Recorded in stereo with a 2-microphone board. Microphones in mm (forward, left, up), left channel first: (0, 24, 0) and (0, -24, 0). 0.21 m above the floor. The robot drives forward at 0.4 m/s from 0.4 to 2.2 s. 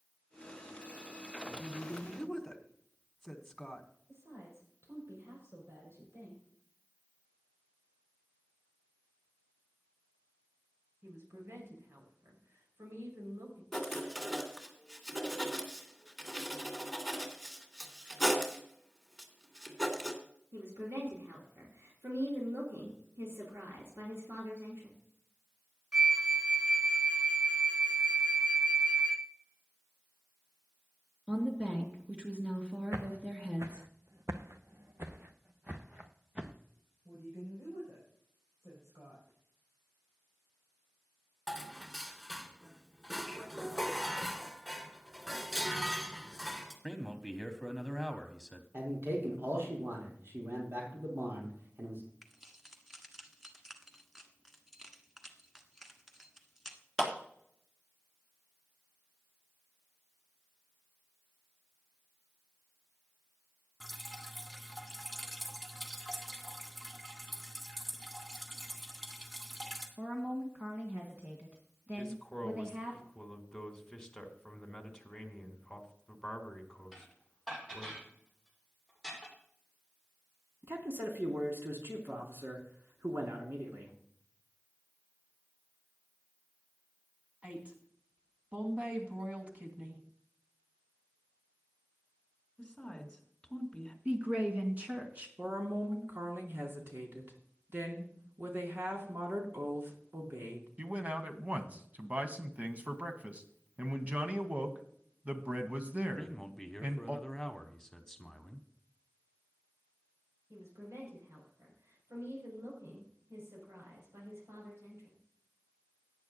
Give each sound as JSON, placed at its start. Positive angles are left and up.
{"t": 1.6, "sound": "a woman speaking", "side_deg": 10, "distance_m": 1.4}
{"t": 4.1, "sound": "a woman speaking", "side_deg": -75, "distance_m": 6.5}
{"t": 11.0, "sound": "a woman speaking", "side_deg": -70, "distance_m": 4.5}
{"t": 13.7, "sound": "writing", "side_deg": 5, "distance_m": 2.5}
{"t": 20.5, "sound": "a woman speaking", "side_deg": -65, "distance_m": 4.0}
{"t": 25.9, "sound": "a flute", "side_deg": -15, "distance_m": 0.6}
{"t": 31.3, "sound": "a woman speaking", "side_deg": -25, "distance_m": 3.0}
{"t": 32.9, "sound": "footsteps", "side_deg": -70, "distance_m": 1.3}
{"t": 37.0, "sound": "a woman speaking", "side_deg": -75, "distance_m": 6.0}
{"t": 41.5, "sound": "dishes clattering", "side_deg": 0, "distance_m": 1.9}
{"t": 46.8, "sound": "a man speaking", "side_deg": 0, "distance_m": 1.1}
{"t": 48.7, "sound": "a man speaking", "side_deg": -60, "distance_m": 5.0}
{"t": 52.2, "sound": "keys jangling", "side_deg": -10, "distance_m": 1.5}
{"t": 57.0, "sound": "a clap", "side_deg": -10, "distance_m": 3.0}
{"t": 63.8, "sound": "dripping", "side_deg": -5, "distance_m": 2.0}
{"t": 70.0, "sound": "a woman speaking", "side_deg": -40, "distance_m": 1.8}
{"t": 72.0, "sound": "a man speaking", "side_deg": 10, "distance_m": 2.0}
{"t": 76.9, "sound": "dishes clattering", "side_deg": -10, "distance_m": 6.0}
{"t": 80.6, "sound": "a man speaking", "side_deg": -60, "distance_m": 3.0}
{"t": 87.4, "sound": "a woman speaking", "side_deg": -30, "distance_m": 1.9}
{"t": 92.6, "sound": "a woman speaking", "side_deg": 10, "distance_m": 2.5}
{"t": 94.0, "sound": "a woman speaking", "side_deg": -35, "distance_m": 1.9}
{"t": 95.4, "sound": "a woman speaking", "side_deg": -60, "distance_m": 3.0}
{"t": 100.8, "sound": "a man speaking", "side_deg": -35, "distance_m": 1.3}
{"t": 106.2, "sound": "a man speaking", "side_deg": 10, "distance_m": 1.1}
{"t": 110.5, "sound": "a woman speaking", "side_deg": -75, "distance_m": 6.5}